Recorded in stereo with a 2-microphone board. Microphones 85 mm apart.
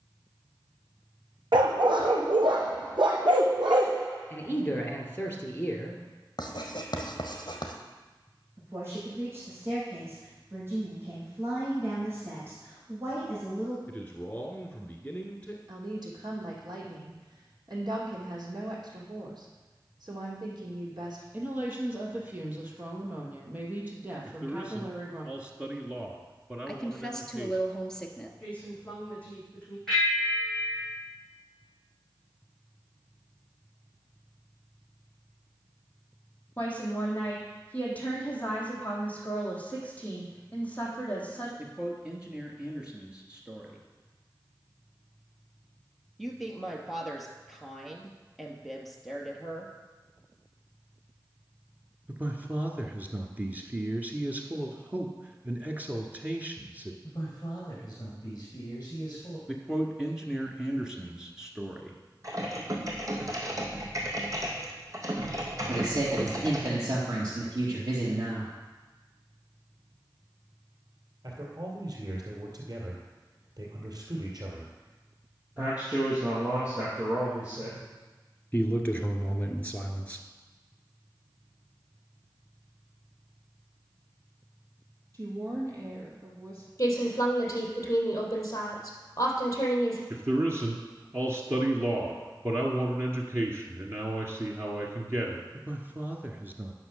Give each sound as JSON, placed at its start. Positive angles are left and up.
{"t": 1.5, "sound": "a dog barking", "side_deg": -70, "distance_m": 1.6}
{"t": 4.3, "sound": "a man speaking", "side_deg": 25, "distance_m": 2.0}
{"t": 6.4, "sound": "writing", "side_deg": 60, "distance_m": 1.5}
{"t": 8.6, "sound": "a woman speaking", "side_deg": -30, "distance_m": 5.0}
{"t": 13.9, "sound": "a man speaking", "side_deg": 15, "distance_m": 1.2}
{"t": 15.7, "sound": "a woman speaking", "side_deg": -60, "distance_m": 3.5}
{"t": 21.3, "sound": "a woman speaking", "side_deg": -25, "distance_m": 2.5}
{"t": 24.2, "sound": "a man speaking", "side_deg": -15, "distance_m": 1.1}
{"t": 26.7, "sound": "a woman speaking", "side_deg": 5, "distance_m": 1.4}
{"t": 28.4, "sound": "a woman speaking", "side_deg": 15, "distance_m": 5.5}
{"t": 29.9, "sound": "a bell", "side_deg": 5, "distance_m": 4.5}
{"t": 36.6, "sound": "a woman speaking", "side_deg": 20, "distance_m": 3.5}
{"t": 41.6, "sound": "a man speaking", "side_deg": -10, "distance_m": 2.0}
{"t": 46.2, "sound": "a woman speaking", "side_deg": 0, "distance_m": 1.9}
{"t": 52.1, "sound": "a man speaking", "side_deg": -20, "distance_m": 1.2}
{"t": 57.0, "sound": "a man speaking", "side_deg": 40, "distance_m": 4.5}
{"t": 59.5, "sound": "a man speaking", "side_deg": -10, "distance_m": 1.4}
{"t": 62.2, "sound": "typing on a keyboard", "side_deg": -45, "distance_m": 2.0}
{"t": 65.7, "sound": "a man speaking", "side_deg": -45, "distance_m": 2.5}
{"t": 71.2, "sound": "a man speaking", "side_deg": -55, "distance_m": 2.0}
{"t": 75.6, "sound": "a man speaking", "side_deg": -20, "distance_m": 3.0}
{"t": 78.5, "sound": "a man speaking", "side_deg": 20, "distance_m": 1.2}
{"t": 85.1, "sound": "a woman speaking", "side_deg": -45, "distance_m": 3.5}
{"t": 86.8, "sound": "a woman speaking", "side_deg": 40, "distance_m": 2.5}
{"t": 90.1, "sound": "a man speaking", "side_deg": -35, "distance_m": 1.6}
{"t": 95.5, "sound": "a man speaking", "side_deg": -25, "distance_m": 1.1}